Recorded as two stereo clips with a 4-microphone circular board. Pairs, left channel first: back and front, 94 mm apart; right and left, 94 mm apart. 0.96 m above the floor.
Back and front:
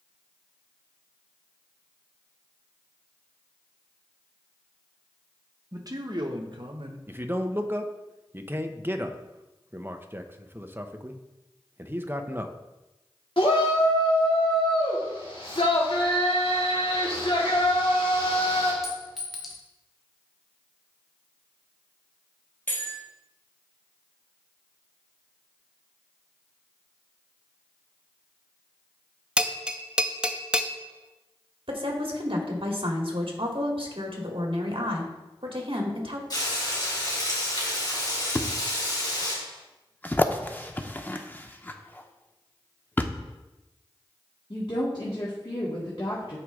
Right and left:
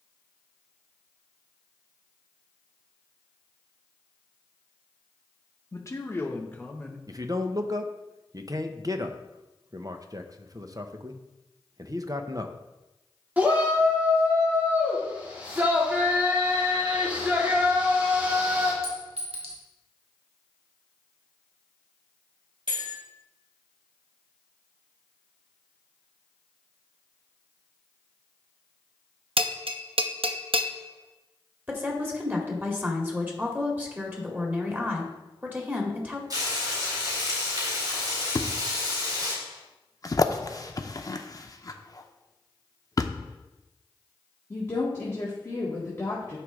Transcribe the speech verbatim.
Material income, and if you don't look up, you can't get up, remarks Jackson philosophically. And he's gotten up. Woo! Selfie sugar! But Zeb was conducted by signs which, although obscure to the ordinary eye, were to him intelligible. You don't interfere with the doctor.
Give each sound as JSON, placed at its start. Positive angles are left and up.
{"t": 5.7, "sound": "a man speaking", "azimuth_deg": -45, "distance_m": 0.8}
{"t": 7.1, "sound": "a man speaking", "azimuth_deg": 60, "distance_m": 0.7}
{"t": 13.4, "sound": "a shout", "azimuth_deg": 160, "distance_m": 2.5}
{"t": 18.8, "sound": "a clink", "azimuth_deg": 85, "distance_m": 1.5}
{"t": 22.7, "sound": "a bell", "azimuth_deg": 110, "distance_m": 2.5}
{"t": 29.4, "sound": "a bell", "azimuth_deg": 80, "distance_m": 0.5}
{"t": 31.7, "sound": "a woman speaking", "azimuth_deg": 20, "distance_m": 1.9}
{"t": 36.3, "sound": "frying", "azimuth_deg": 135, "distance_m": 3.0}
{"t": 38.4, "sound": "a thud", "azimuth_deg": -120, "distance_m": 0.6}
{"t": 44.5, "sound": "a woman speaking", "azimuth_deg": -150, "distance_m": 1.7}